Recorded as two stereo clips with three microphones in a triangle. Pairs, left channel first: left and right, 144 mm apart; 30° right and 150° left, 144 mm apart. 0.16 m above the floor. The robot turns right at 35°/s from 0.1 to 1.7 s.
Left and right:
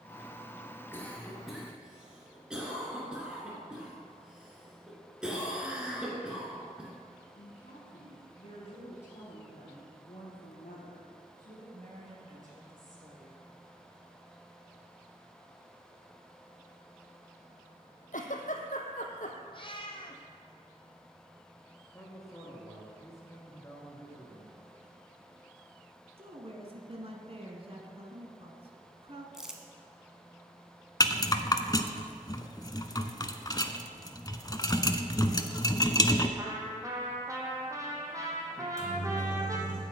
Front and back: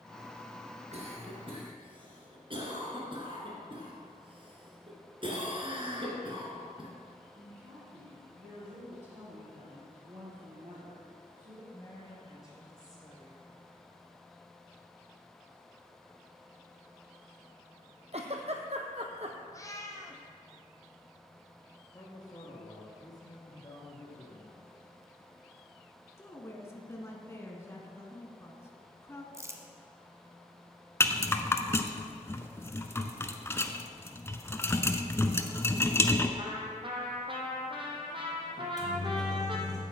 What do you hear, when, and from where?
0.9 s a cough: 160° left, 2.5 m; by 6.9 s 175° right, 2.5 m
7.3 s a woman speaking: 120° left, 3.5 m
11.7 s a woman speaking: 95° right, 3 m
18.1 s a giggle: 110° left, 1.0 m
19.5 s a cat meowing: 35° left, 1.0 m
21.9 s a man speaking: 25° left, 1.9 m
26.2 s a woman speaking: 95° right, 1.4 m
29.3 s crumpling: 170° right, 0.8 m
31.0 s a rattle: 35° left, 0.6 m
36.4 s a trumpet: 155° right, 1.5 m
38.6 s a microwave: 25° right, 2.5 m